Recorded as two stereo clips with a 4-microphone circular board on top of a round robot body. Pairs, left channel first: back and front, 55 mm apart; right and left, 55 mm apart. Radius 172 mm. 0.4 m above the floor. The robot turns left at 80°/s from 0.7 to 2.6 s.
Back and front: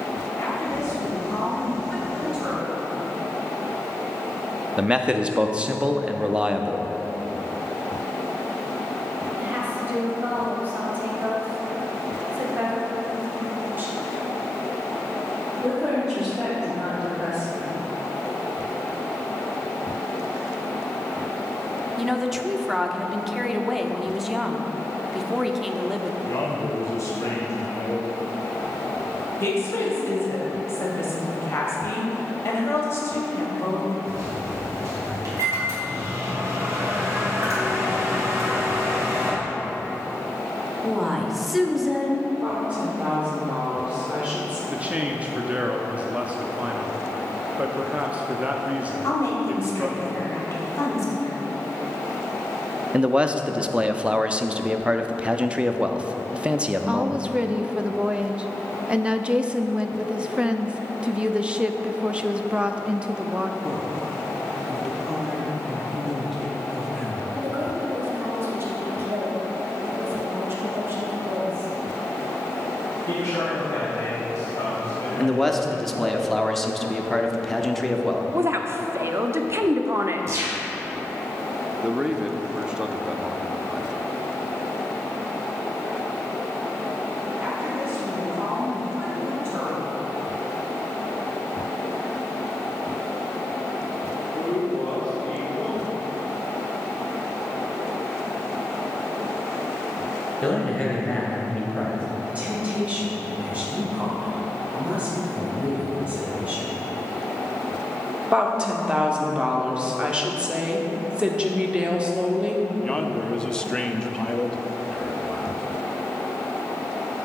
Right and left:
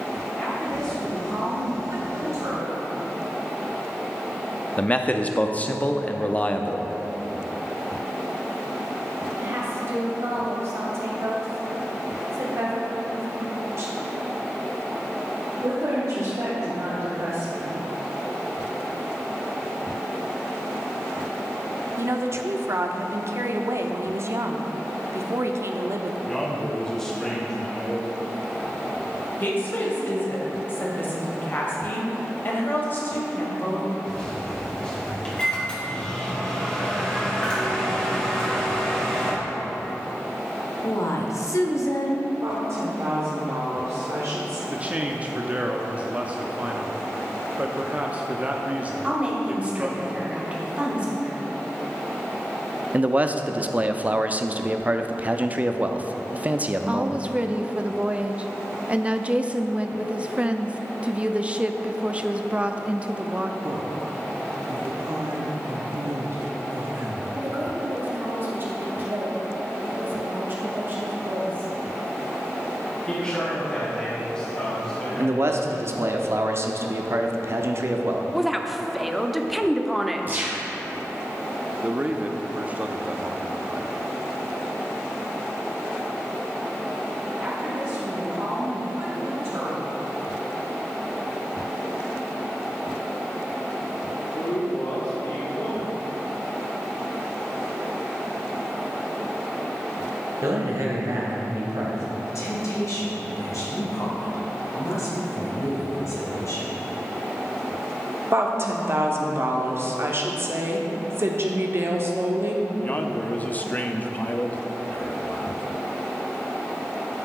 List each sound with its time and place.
0.4 s a woman speaking: 155° right, 2.5 m; by 2.8 s 55° left, 2.5 m
4.8 s a man speaking: 55° right, 0.8 m
9.4 s a woman speaking: 50° left, 2.5 m
15.6 s a woman speaking: 80° left, 3 m
22.0 s a woman speaking: 85° left, 1.0 m
26.2 s a man speaking: 170° right, 2.5 m
29.4 s a woman speaking: 140° right, 2.5 m
34.0 s a microwave: 15° right, 3.5 m
40.8 s a woman speaking: 90° right, 1.8 m
42.4 s a woman speaking: 60° left, 1.7 m
44.7 s a man speaking: 45° left, 1.0 m
49.0 s a woman speaking: 160° left, 2.5 m
52.9 s a man speaking: 50° left, 0.8 m
56.9 s a woman speaking: 45° left, 0.8 m
63.6 s a man speaking: 90° left, 1.3 m
67.3 s a woman speaking: 40° left, 2.5 m
73.1 s a man speaking: 165° right, 3.5 m
75.2 s a man speaking: 95° left, 1.2 m
78.3 s a woman speaking: straight ahead, 1.0 m
80.3 s a gunshot: 35° left, 2 m
81.8 s a man speaking: 60° left, 0.9 m
87.4 s a woman speaking: 50° left, 4 m
94.3 s a man speaking: 110° right, 1.9 m
100.4 s a man speaking: 110° left, 2.5 m
102.3 s a woman speaking: 65° right, 3.5 m
108.3 s a woman speaking: 65° left, 1.6 m
112.8 s a man speaking: 115° right, 1.1 m